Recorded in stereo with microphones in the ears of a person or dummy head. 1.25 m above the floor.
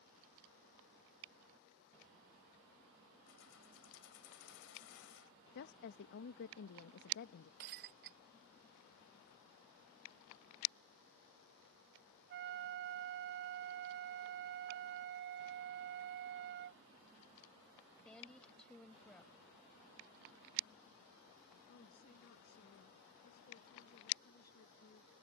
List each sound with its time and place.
3.3 s keys jangling: 75° left (ahead or behind)
5.5 s a woman speaking: 60° left (ahead or behind)
7.6 s breaking glass: 60° right (ahead or behind)
12.3 s a flute: 55° right (ahead or behind)
18.1 s a woman speaking: 5° left (ahead or behind)
21.7 s a woman speaking: 55° left (ahead or behind)